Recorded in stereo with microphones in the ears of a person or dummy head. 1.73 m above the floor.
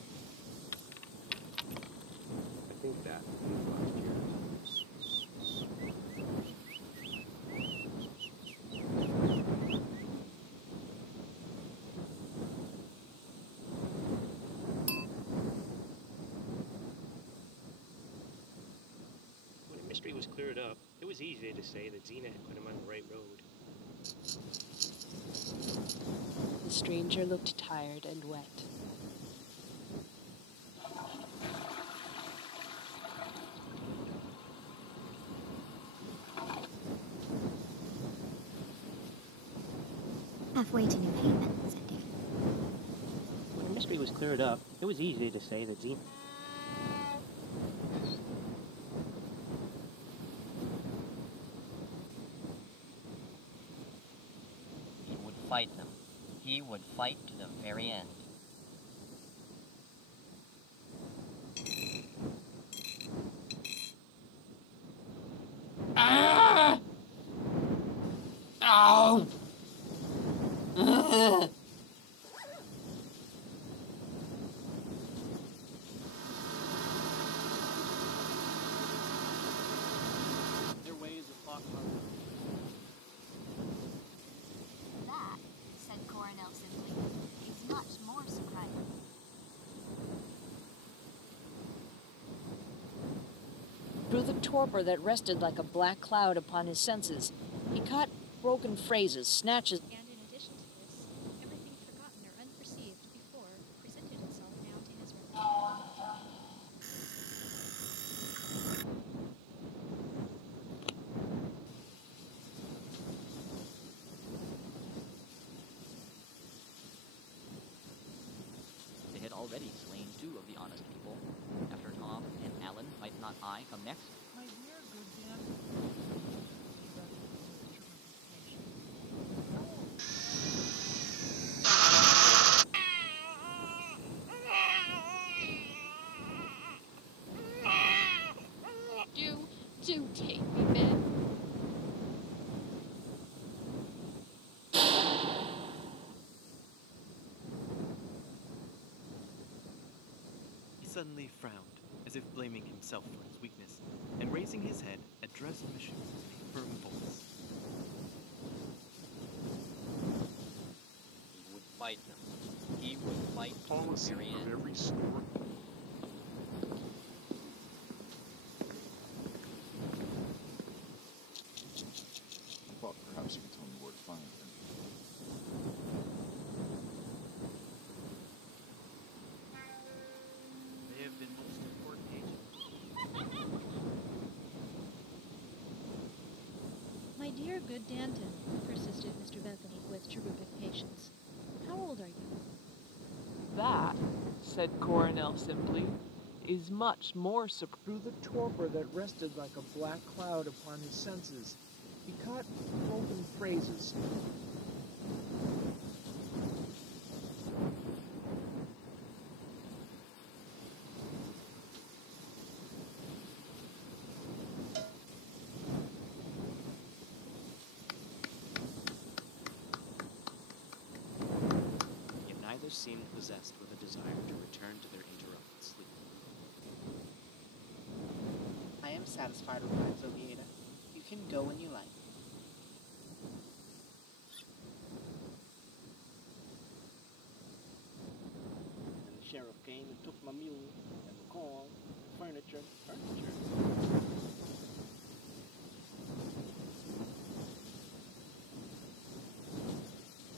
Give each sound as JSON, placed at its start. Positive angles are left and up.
{"t": 0.7, "sound": "keys jangling", "side_deg": 20}
{"t": 2.7, "sound": "a man speaking", "side_deg": -40}
{"t": 4.7, "sound": "a bird", "side_deg": -85}
{"t": 14.9, "sound": "a bell", "side_deg": -10}
{"t": 19.7, "sound": "a man speaking", "side_deg": -45}
{"t": 24.0, "sound": "a dropped coin", "side_deg": -70}
{"t": 26.6, "sound": "a woman speaking", "side_deg": 35}
{"t": 30.8, "sound": "a toilet flushing", "side_deg": 25}
{"t": 40.5, "sound": "a woman speaking", "side_deg": -60}
{"t": 43.6, "sound": "a man speaking", "side_deg": -20}
{"t": 46.1, "sound": "a shout", "side_deg": 60}
{"t": 55.1, "sound": "a man speaking", "side_deg": 10}
{"t": 61.6, "sound": "a dropped coin", "side_deg": 60}
{"t": 66.0, "sound": "a shout", "side_deg": 30}
{"t": 72.2, "sound": "a zipper", "side_deg": 20}
{"t": 76.0, "sound": "a rattle", "side_deg": -70}
{"t": 80.8, "sound": "a man speaking", "side_deg": 15}
{"t": 85.0, "sound": "a woman speaking", "side_deg": 75}
{"t": 87.7, "sound": "knocking", "side_deg": -70}
{"t": 94.1, "sound": "a woman speaking", "side_deg": 30}
{"t": 99.9, "sound": "a woman speaking", "side_deg": -50}
{"t": 105.3, "sound": "a sliding door", "side_deg": 30}
{"t": 106.8, "sound": "an alarm clock", "side_deg": -55}
{"t": 110.7, "sound": "scissors", "side_deg": 30}
{"t": 119.1, "sound": "a man speaking", "side_deg": 0}
{"t": 124.3, "sound": "a woman speaking", "side_deg": -10}
{"t": 130.0, "sound": "a drill", "side_deg": -70}
{"t": 132.7, "sound": "a baby crying", "side_deg": -45}
{"t": 139.2, "sound": "a woman speaking", "side_deg": 25}
{"t": 144.7, "sound": "a door slam", "side_deg": -25}
{"t": 150.8, "sound": "a man speaking", "side_deg": 45}
{"t": 161.3, "sound": "a man speaking", "side_deg": 5}
{"t": 163.5, "sound": "a man speaking", "side_deg": -70}
{"t": 165.3, "sound": "footsteps", "side_deg": 15}
{"t": 171.3, "sound": "a rattle", "side_deg": 75}
{"t": 172.7, "sound": "a man speaking", "side_deg": 20}
{"t": 179.5, "sound": "a flute", "side_deg": -55}
{"t": 180.9, "sound": "a man speaking", "side_deg": -50}
{"t": 182.5, "sound": "laughter", "side_deg": -35}
{"t": 187.2, "sound": "a woman speaking", "side_deg": 0}
{"t": 193.4, "sound": "a woman speaking", "side_deg": 25}
{"t": 197.9, "sound": "a woman speaking", "side_deg": -15}
{"t": 214.8, "sound": "a cowbell", "side_deg": -55}
{"t": 217.9, "sound": "a clap", "side_deg": 65}
{"t": 222.3, "sound": "a man speaking", "side_deg": 60}
{"t": 228.8, "sound": "a man speaking", "side_deg": 30}
{"t": 234.2, "sound": "cutlery clinking", "side_deg": 10}
{"t": 239.1, "sound": "a man speaking", "side_deg": 10}